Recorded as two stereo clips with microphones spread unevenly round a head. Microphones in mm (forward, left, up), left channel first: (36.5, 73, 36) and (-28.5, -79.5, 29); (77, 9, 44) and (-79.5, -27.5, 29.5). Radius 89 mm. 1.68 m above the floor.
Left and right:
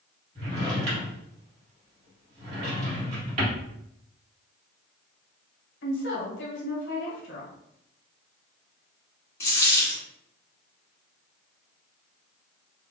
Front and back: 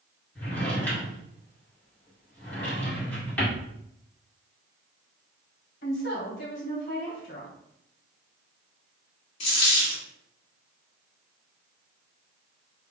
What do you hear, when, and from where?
0.3 s a drawer: 65° right, 2 m
5.8 s a woman speaking: 45° left, 2 m
9.4 s a dropped coin: 5° left, 2.0 m